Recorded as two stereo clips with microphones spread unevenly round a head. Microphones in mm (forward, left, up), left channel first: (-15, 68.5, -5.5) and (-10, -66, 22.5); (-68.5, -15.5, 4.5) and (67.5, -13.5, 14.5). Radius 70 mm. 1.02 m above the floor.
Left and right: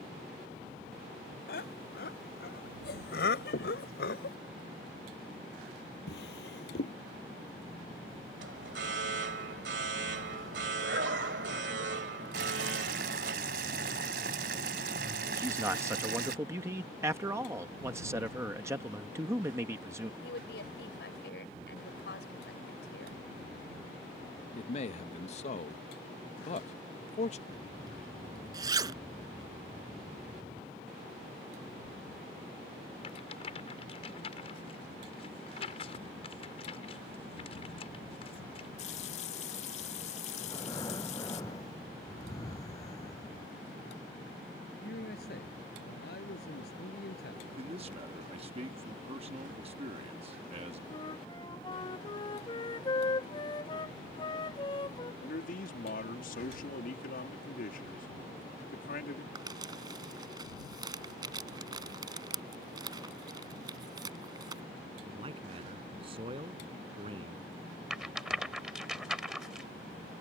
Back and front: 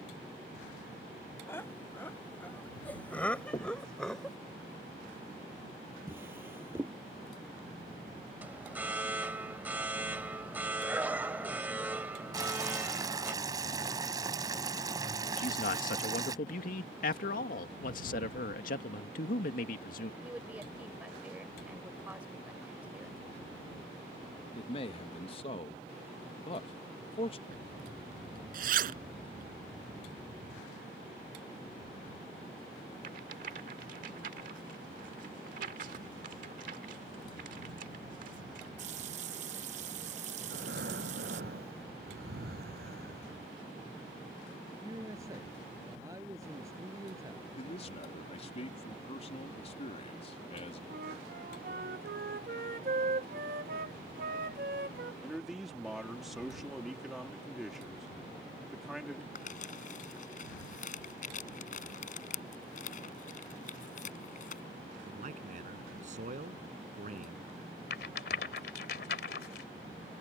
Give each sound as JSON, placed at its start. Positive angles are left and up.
{"t": 1.5, "sound": "laughter", "azimuth_deg": 105}
{"t": 3.5, "sound": "knocking", "azimuth_deg": 110}
{"t": 6.1, "sound": "a drawer", "azimuth_deg": 75}
{"t": 8.4, "sound": "an alarm", "azimuth_deg": -75}
{"t": 12.3, "sound": "boiling", "azimuth_deg": -65}
{"t": 15.4, "sound": "a man speaking", "azimuth_deg": -165}
{"t": 20.2, "sound": "a woman speaking", "azimuth_deg": 80}
{"t": 24.6, "sound": "a man speaking", "azimuth_deg": 130}
{"t": 27.5, "sound": "a zipper", "azimuth_deg": -25}
{"t": 33.0, "sound": "a rattle", "azimuth_deg": 40}
{"t": 38.8, "sound": "a running tap", "azimuth_deg": 45}
{"t": 40.4, "sound": "breathing", "azimuth_deg": 25}
{"t": 44.8, "sound": "a man speaking", "azimuth_deg": 70}
{"t": 47.6, "sound": "a man speaking", "azimuth_deg": -140}
{"t": 50.9, "sound": "a flute", "azimuth_deg": 35}
{"t": 55.2, "sound": "a man speaking", "azimuth_deg": 90}
{"t": 59.4, "sound": "crumpling", "azimuth_deg": -145}
{"t": 65.0, "sound": "a man speaking", "azimuth_deg": -35}
{"t": 67.9, "sound": "a rattle", "azimuth_deg": -170}